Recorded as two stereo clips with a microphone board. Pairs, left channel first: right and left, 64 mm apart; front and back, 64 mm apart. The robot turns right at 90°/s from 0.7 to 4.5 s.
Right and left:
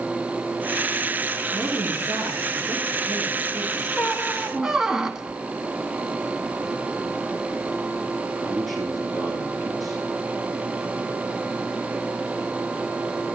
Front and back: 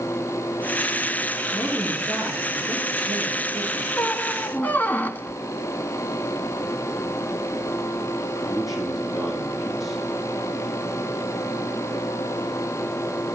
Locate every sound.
1.5 s a woman speaking: 65° left, 9 m; by 3.9 s 80° right, 9 m
4.0 s a squeak: 30° right, 0.6 m; by 5.4 s 20° left, 0.6 m
8.4 s a man speaking: straight ahead, 3 m